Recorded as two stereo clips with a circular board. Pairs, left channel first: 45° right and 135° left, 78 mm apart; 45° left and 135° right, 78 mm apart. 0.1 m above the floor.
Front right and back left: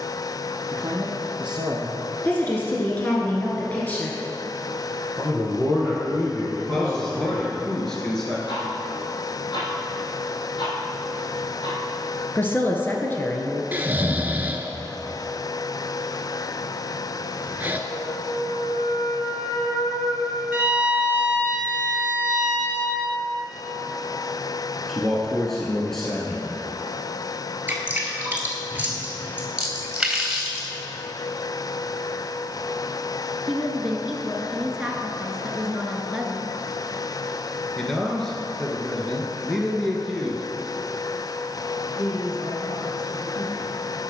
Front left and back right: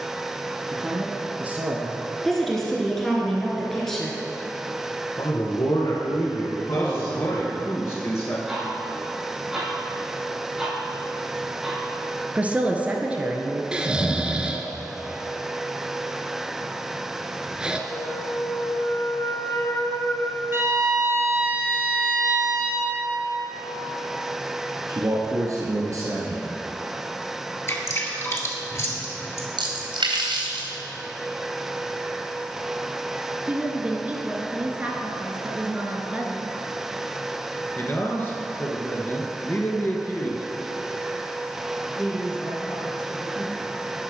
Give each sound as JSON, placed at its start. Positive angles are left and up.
{"t": 0.7, "sound": "a man speaking", "azimuth_deg": 130, "distance_m": 1.2}
{"t": 2.2, "sound": "a woman speaking", "azimuth_deg": -30, "distance_m": 1.4}
{"t": 5.2, "sound": "a man speaking", "azimuth_deg": 20, "distance_m": 2.5}
{"t": 6.7, "sound": "a man speaking", "azimuth_deg": 35, "distance_m": 1.6}
{"t": 8.5, "sound": "ticking", "azimuth_deg": -50, "distance_m": 3.0}
{"t": 12.3, "sound": "a woman speaking", "azimuth_deg": -80, "distance_m": 1.2}
{"t": 13.7, "sound": "snoring", "azimuth_deg": 160, "distance_m": 0.7}
{"t": 17.9, "sound": "a flute", "azimuth_deg": 5, "distance_m": 2.0}
{"t": 20.5, "sound": "a violin", "azimuth_deg": -165, "distance_m": 1.6}
{"t": 24.9, "sound": "a man speaking", "azimuth_deg": -130, "distance_m": 1.9}
{"t": 27.7, "sound": "dripping", "azimuth_deg": 75, "distance_m": 1.7}
{"t": 29.6, "sound": "a splash", "azimuth_deg": -140, "distance_m": 3.0}
{"t": 33.5, "sound": "a woman speaking", "azimuth_deg": -160, "distance_m": 1.3}
{"t": 37.8, "sound": "a man speaking", "azimuth_deg": 35, "distance_m": 1.5}
{"t": 42.0, "sound": "a woman speaking", "azimuth_deg": -25, "distance_m": 2.5}